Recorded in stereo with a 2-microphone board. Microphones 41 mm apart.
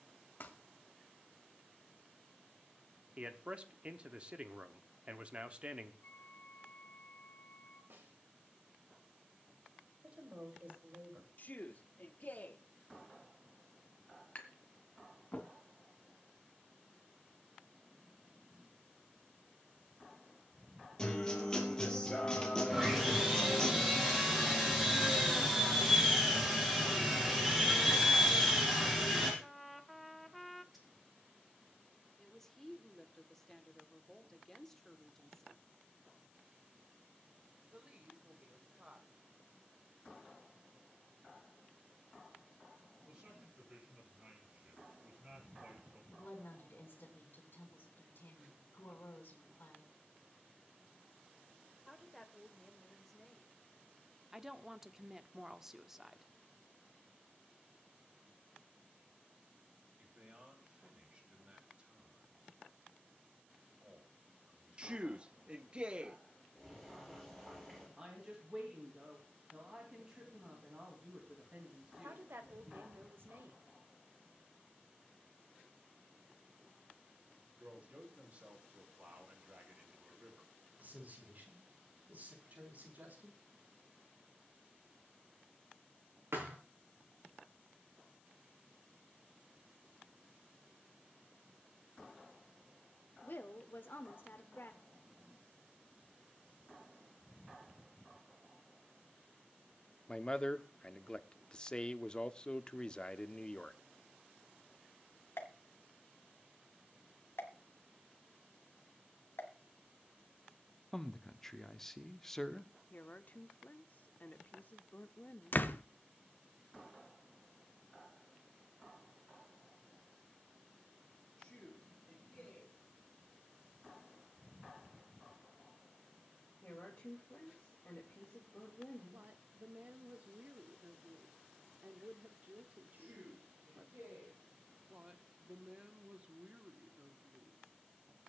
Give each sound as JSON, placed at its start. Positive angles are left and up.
{"t": 0.4, "sound": "crumpling", "side_deg": 50, "distance_m": 1.6}
{"t": 3.2, "sound": "a man speaking", "side_deg": -35, "distance_m": 1.1}
{"t": 6.0, "sound": "a flute", "side_deg": 55, "distance_m": 2.0}
{"t": 7.9, "sound": "a snare drum", "side_deg": -65, "distance_m": 2.0}
{"t": 10.0, "sound": "a woman speaking", "side_deg": -35, "distance_m": 3.0}
{"t": 11.4, "sound": "a man speaking", "side_deg": 40, "distance_m": 0.8}
{"t": 14.3, "sound": "tapping", "side_deg": 40, "distance_m": 1.9}
{"t": 21.0, "sound": "a guitar", "side_deg": 20, "distance_m": 2.5}
{"t": 22.7, "sound": "sawing", "side_deg": -10, "distance_m": 5.0}
{"t": 29.4, "sound": "a trumpet", "side_deg": 0, "distance_m": 0.6}
{"t": 30.7, "sound": "keys jangling", "side_deg": 0, "distance_m": 6.5}
{"t": 32.2, "sound": "a woman speaking", "side_deg": 10, "distance_m": 1.6}
{"t": 37.7, "sound": "a woman speaking", "side_deg": -25, "distance_m": 2.0}
{"t": 43.0, "sound": "a man speaking", "side_deg": -15, "distance_m": 5.5}
{"t": 46.1, "sound": "a woman speaking", "side_deg": 55, "distance_m": 4.0}
{"t": 51.9, "sound": "a woman speaking", "side_deg": 0, "distance_m": 1.9}
{"t": 54.3, "sound": "a woman speaking", "side_deg": -15, "distance_m": 1.0}
{"t": 60.0, "sound": "a man speaking", "side_deg": -30, "distance_m": 3.5}
{"t": 64.8, "sound": "a man speaking", "side_deg": -30, "distance_m": 0.7}
{"t": 66.6, "sound": "boiling", "side_deg": -5, "distance_m": 10.0}
{"t": 68.0, "sound": "a woman speaking", "side_deg": -20, "distance_m": 4.0}
{"t": 72.0, "sound": "a woman speaking", "side_deg": -70, "distance_m": 1.8}
{"t": 77.6, "sound": "a man speaking", "side_deg": -35, "distance_m": 4.0}
{"t": 80.8, "sound": "a man speaking", "side_deg": -45, "distance_m": 5.0}
{"t": 86.3, "sound": "a thud", "side_deg": -80, "distance_m": 5.0}
{"t": 93.2, "sound": "a woman speaking", "side_deg": 60, "distance_m": 1.2}
{"t": 100.1, "sound": "a man speaking", "side_deg": 20, "distance_m": 0.8}
{"t": 105.4, "sound": "a pop", "side_deg": 70, "distance_m": 1.6}
{"t": 110.9, "sound": "a man speaking", "side_deg": 5, "distance_m": 0.9}
{"t": 112.9, "sound": "a woman speaking", "side_deg": 40, "distance_m": 0.9}
{"t": 115.5, "sound": "a door slam", "side_deg": 50, "distance_m": 0.7}
{"t": 121.4, "sound": "a man speaking", "side_deg": 10, "distance_m": 5.5}
{"t": 126.6, "sound": "a woman speaking", "side_deg": 35, "distance_m": 3.0}
{"t": 129.1, "sound": "a woman speaking", "side_deg": -50, "distance_m": 1.0}
{"t": 132.9, "sound": "a man speaking", "side_deg": -55, "distance_m": 6.5}
{"t": 134.9, "sound": "a woman speaking", "side_deg": -35, "distance_m": 1.5}